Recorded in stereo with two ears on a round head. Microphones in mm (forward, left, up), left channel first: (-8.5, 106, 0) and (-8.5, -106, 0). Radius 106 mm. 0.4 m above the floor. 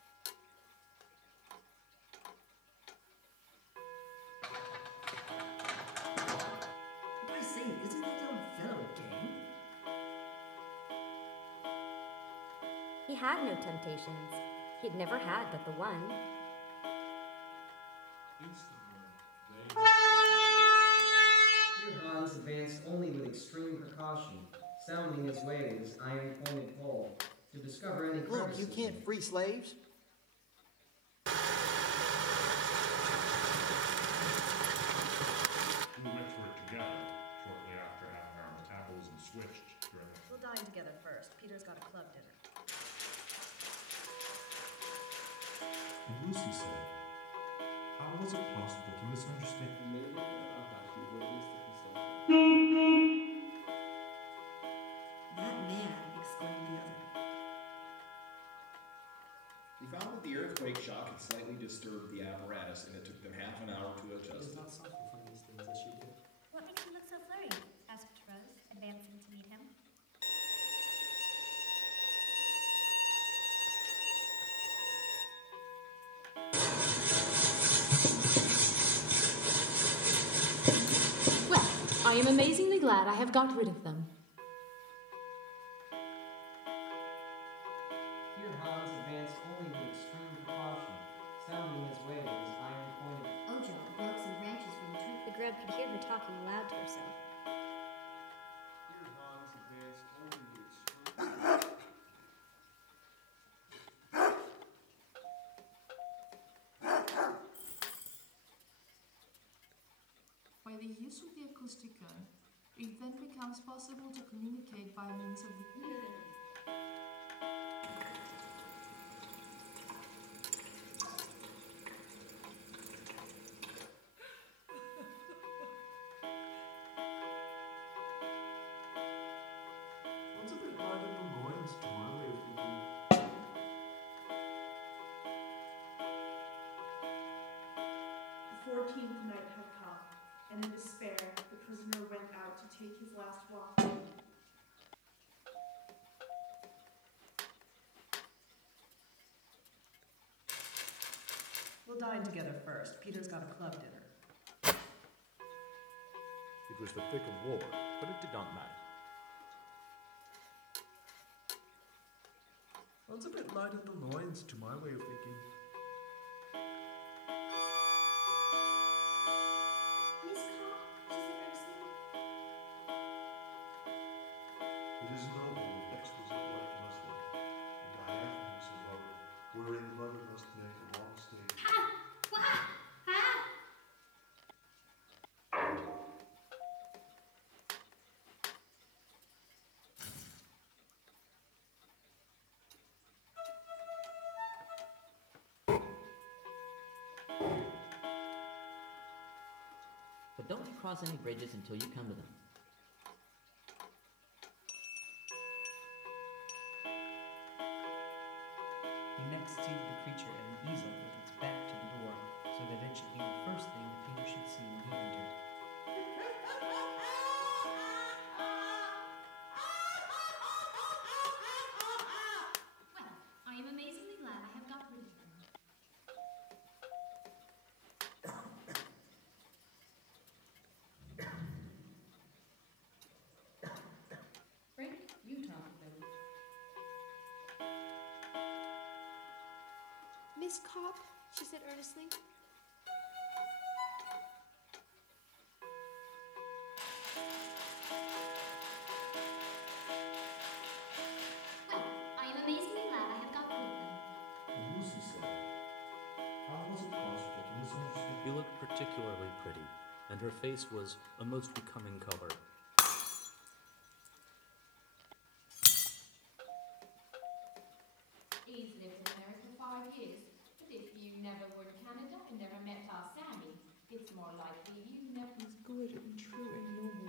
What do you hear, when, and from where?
4.4 s footsteps: 5° left (ahead or behind), 1.9 m; by 6.7 s centre (ahead or behind), 0.6 m
7.2 s a man speaking: 60° left (ahead or behind), 4 m
13.1 s a woman speaking: 5° right (ahead or behind), 1.0 m
18.4 s a man speaking: 55° left (ahead or behind), 4.5 m
19.8 s a siren: 15° left (ahead or behind), 4 m; by 21.7 s 25° left (ahead or behind), 5.5 m
21.8 s a man speaking: 20° left (ahead or behind), 6 m
28.3 s a man speaking: 15° left (ahead or behind), 0.9 m
31.3 s crushing: 50° right (ahead or behind), 0.5 m
36.0 s a man speaking: 80° left, 5.5 m
40.3 s a woman speaking: 60° right (ahead or behind), 1.5 m
42.7 s a rattle: 55° left (ahead or behind), 7.5 m
46.1 s a man speaking: 35° left (ahead or behind), 3.5 m
49.8 s a man speaking: 45° left (ahead or behind), 7.5 m
52.3 s a car horn: 40° left (ahead or behind), 9.5 m
55.3 s a woman speaking: 50° left (ahead or behind), 5 m
59.8 s a man speaking: 35° left (ahead or behind), 5.5 m
64.3 s a man speaking: 20° left (ahead or behind), 3.5 m
66.5 s a woman speaking: 50° right (ahead or behind), 2.5 m
70.2 s a violin: 30° left (ahead or behind), 1.9 m
76.5 s scissors: 10° right (ahead or behind), 1.3 m
81.5 s a woman speaking: 20° right (ahead or behind), 0.9 m
88.4 s a man speaking: centre (ahead or behind), 3 m
93.5 s a woman speaking: 40° left (ahead or behind), 3 m
95.3 s a woman speaking: 30° right (ahead or behind), 0.9 m
98.9 s a man speaking: 65° left (ahead or behind), 5.5 m
101.2 s a dog barking: 70° left (ahead or behind), 1.1 m
107.5 s a dropped coin: 15° left (ahead or behind), 1.9 m
110.7 s a woman speaking: centre (ahead or behind), 3 m
115.7 s laughter: 75° left (ahead or behind), 6 m
117.8 s a running tap: 25° right (ahead or behind), 2.5 m
124.2 s a giggle: 10° left (ahead or behind), 3.5 m
130.3 s a man speaking: 20° left (ahead or behind), 4 m
133.1 s a snare drum: 25° left (ahead or behind), 0.7 m
138.5 s a woman speaking: 75° left (ahead or behind), 9 m
143.8 s a snare drum: 60° right (ahead or behind), 1.4 m
150.5 s a rattle: 45° left (ahead or behind), 1.9 m
151.9 s a woman speaking: 35° right (ahead or behind), 3 m
154.6 s a whoosh: 5° right (ahead or behind), 0.7 m
156.7 s a man speaking: 10° right (ahead or behind), 0.9 m
163.1 s a man speaking: 60° left (ahead or behind), 2.0 m
167.5 s a violin: 20° left (ahead or behind), 2 m
170.2 s a woman speaking: 60° left (ahead or behind), 8.5 m
175.0 s a man speaking: 85° left, 8.5 m
181.6 s a scream: 30° left (ahead or behind), 5 m
185.5 s a clunk: 5° right (ahead or behind), 0.7 m
190.0 s tearing paper: 65° left (ahead or behind), 2.5 m
193.4 s a violin: 70° left (ahead or behind), 5.5 m
195.7 s breathing: 50° left (ahead or behind), 0.9 m
197.4 s breathing: 40° left (ahead or behind), 8 m
200.4 s a man speaking: 30° right (ahead or behind), 1.0 m
204.7 s a bell: 35° left (ahead or behind), 6 m
209.2 s a man speaking: 30° left (ahead or behind), 1.9 m
215.9 s laughter: 25° left (ahead or behind), 4 m
222.9 s a woman speaking: 30° right (ahead or behind), 3.5 m
228.2 s a cough: 15° right (ahead or behind), 2 m
234.8 s a woman speaking: 25° left (ahead or behind), 7 m
240.4 s a woman speaking: 30° left (ahead or behind), 0.9 m
242.9 s a violin: 30° left (ahead or behind), 2.5 m
246.8 s a rattle: 25° left (ahead or behind), 9 m
251.7 s a woman speaking: 40° right (ahead or behind), 4 m
254.5 s a man speaking: 65° left (ahead or behind), 8.5 m
258.2 s a man speaking: 20° left (ahead or behind), 0.8 m
262.8 s breaking glass: 65° left (ahead or behind), 1.3 m
268.5 s a woman speaking: 85° left, 7.5 m
275.4 s a woman speaking: 30° left (ahead or behind), 1.1 m